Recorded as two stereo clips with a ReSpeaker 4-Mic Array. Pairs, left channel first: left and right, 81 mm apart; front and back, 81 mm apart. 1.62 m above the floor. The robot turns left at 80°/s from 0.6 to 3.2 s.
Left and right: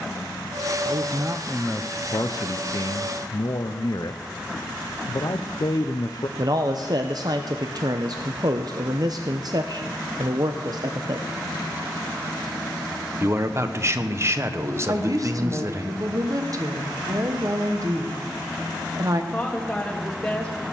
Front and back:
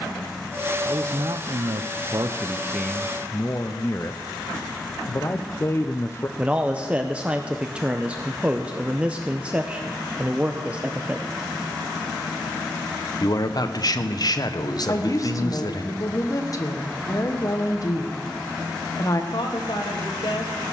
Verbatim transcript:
I was not in the varsity team, nor near it, but I played in the... Fr- when all is said, the scientific term is composed of a misconception and a worthless epithet. You are about to show me shadows of I the things that... I used to know people who lived here very well indeed. And I thought that that was best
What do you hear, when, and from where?
0.8 s a man speaking: 115° right, 0.5 m; by 6.3 s 60° left, 0.5 m
6.4 s a man speaking: 110° right, 0.6 m
13.2 s a man speaking: 35° right, 0.9 m
14.9 s a woman speaking: 45° right, 1.2 m
19.3 s a woman speaking: 10° left, 1.6 m